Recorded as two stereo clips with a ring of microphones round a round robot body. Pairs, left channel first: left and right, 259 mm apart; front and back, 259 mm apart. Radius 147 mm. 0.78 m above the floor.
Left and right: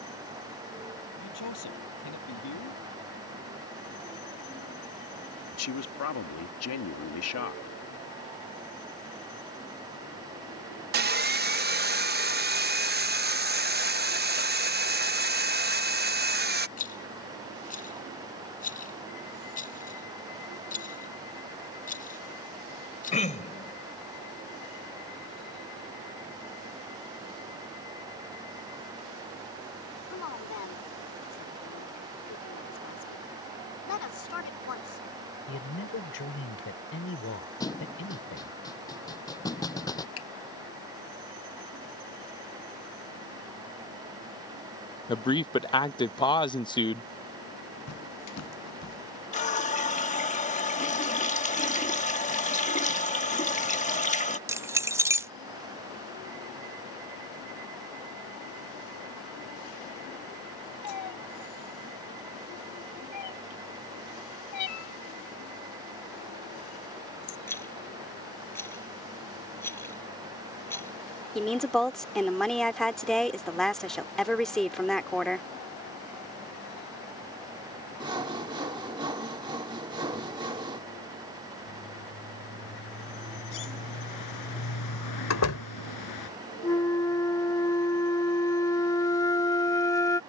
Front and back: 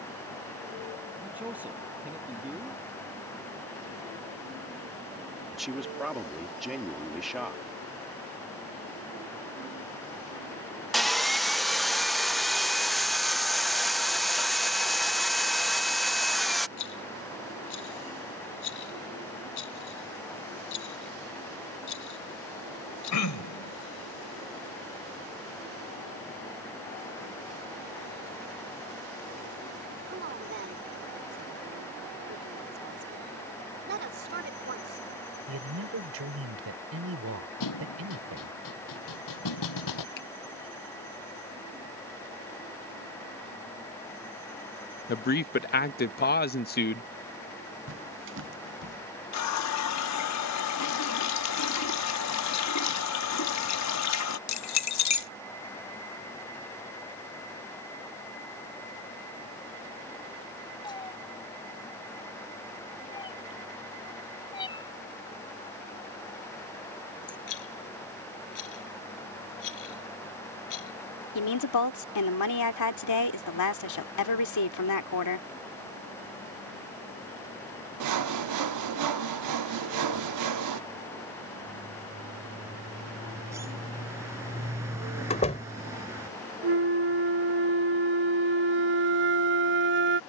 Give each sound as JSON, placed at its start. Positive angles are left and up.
{"t": 1.2, "sound": "a man speaking", "azimuth_deg": 95}
{"t": 5.5, "sound": "a man speaking", "azimuth_deg": 90}
{"t": 10.9, "sound": "sawing", "azimuth_deg": -90}
{"t": 16.8, "sound": "a rattle", "azimuth_deg": 30}
{"t": 23.1, "sound": "throat clearing", "azimuth_deg": 25}
{"t": 30.1, "sound": "a woman speaking", "azimuth_deg": 125}
{"t": 35.5, "sound": "a man speaking", "azimuth_deg": 140}
{"t": 37.6, "sound": "a thud", "azimuth_deg": 15}
{"t": 40.2, "sound": "a finger snap", "azimuth_deg": 55}
{"t": 45.1, "sound": "a man speaking", "azimuth_deg": 25}
{"t": 47.9, "sound": "footsteps", "azimuth_deg": 130}
{"t": 49.3, "sound": "a running tap", "azimuth_deg": 25}
{"t": 54.5, "sound": "keys jangling", "azimuth_deg": -10}
{"t": 60.8, "sound": "a cat meowing", "azimuth_deg": 75}
{"t": 67.5, "sound": "a rattle", "azimuth_deg": 10}
{"t": 71.3, "sound": "a woman speaking", "azimuth_deg": 0}
{"t": 78.0, "sound": "sawing", "azimuth_deg": -165}
{"t": 81.7, "sound": "a bird", "azimuth_deg": 100}
{"t": 85.3, "sound": "a door slam", "azimuth_deg": 70}
{"t": 86.6, "sound": "a flute", "azimuth_deg": 165}